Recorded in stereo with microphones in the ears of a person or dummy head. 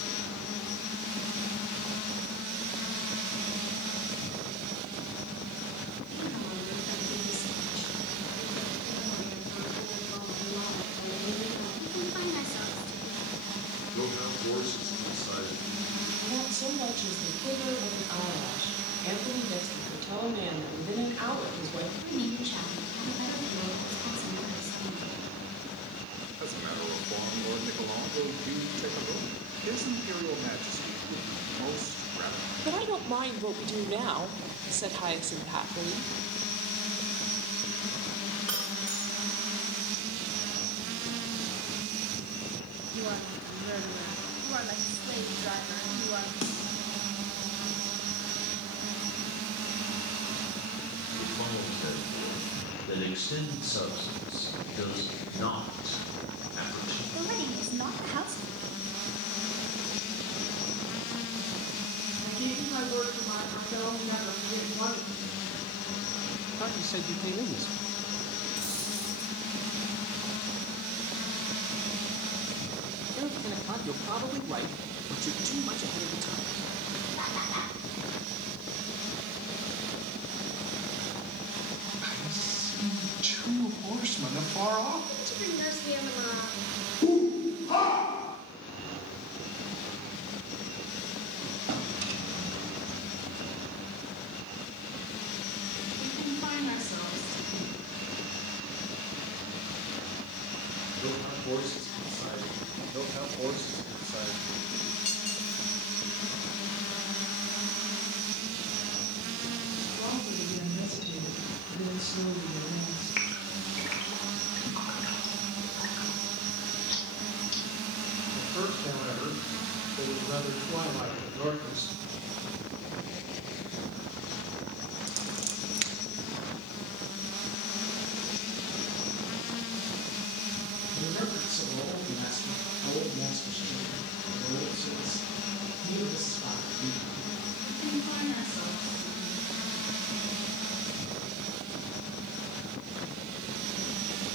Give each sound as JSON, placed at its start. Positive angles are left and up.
{"t": 6.1, "sound": "a woman speaking", "side_deg": 80, "distance_m": 2.5}
{"t": 11.8, "sound": "a woman speaking", "side_deg": 75, "distance_m": 1.0}
{"t": 13.9, "sound": "a man speaking", "side_deg": 85, "distance_m": 4.5}
{"t": 16.2, "sound": "a woman speaking", "side_deg": -15, "distance_m": 4.5}
{"t": 22.0, "sound": "a woman speaking", "side_deg": 75, "distance_m": 2.5}
{"t": 26.4, "sound": "a man speaking", "side_deg": -55, "distance_m": 0.9}
{"t": 32.6, "sound": "a woman speaking", "side_deg": -25, "distance_m": 0.7}
{"t": 38.5, "sound": "breaking glass", "side_deg": 5, "distance_m": 1.6}
{"t": 42.9, "sound": "a woman speaking", "side_deg": -50, "distance_m": 0.6}
{"t": 46.4, "sound": "a snare drum", "side_deg": 30, "distance_m": 0.7}
{"t": 51.2, "sound": "a man speaking", "side_deg": 65, "distance_m": 1.4}
{"t": 57.1, "sound": "a woman speaking", "side_deg": -40, "distance_m": 0.9}
{"t": 62.2, "sound": "a woman speaking", "side_deg": 25, "distance_m": 3.5}
{"t": 66.6, "sound": "a man speaking", "side_deg": 20, "distance_m": 0.5}
{"t": 68.6, "sound": "a dropped coin", "side_deg": 50, "distance_m": 2.5}
{"t": 73.1, "sound": "a man speaking", "side_deg": -15, "distance_m": 0.9}
{"t": 77.2, "sound": "laughter", "side_deg": 30, "distance_m": 3.0}
{"t": 82.0, "sound": "a man speaking", "side_deg": -5, "distance_m": 2.5}
{"t": 85.1, "sound": "a woman speaking", "side_deg": 60, "distance_m": 1.3}
{"t": 87.0, "sound": "a shout", "side_deg": 30, "distance_m": 0.6}
{"t": 91.7, "sound": "a drawer", "side_deg": -55, "distance_m": 1.5}
{"t": 96.0, "sound": "a woman speaking", "side_deg": 40, "distance_m": 1.5}
{"t": 101.0, "sound": "a man speaking", "side_deg": 75, "distance_m": 4.0}
{"t": 102.9, "sound": "a man speaking", "side_deg": -30, "distance_m": 1.5}
{"t": 105.0, "sound": "cutlery clinking", "side_deg": 50, "distance_m": 4.0}
{"t": 110.0, "sound": "a woman speaking", "side_deg": 50, "distance_m": 3.5}
{"t": 113.2, "sound": "a gasp", "side_deg": 50, "distance_m": 1.8}
{"t": 118.3, "sound": "a man speaking", "side_deg": -15, "distance_m": 4.0}
{"t": 125.1, "sound": "scissors", "side_deg": -40, "distance_m": 0.5}
{"t": 130.9, "sound": "a man speaking", "side_deg": 40, "distance_m": 2.5}
{"t": 137.6, "sound": "a woman speaking", "side_deg": 30, "distance_m": 2.5}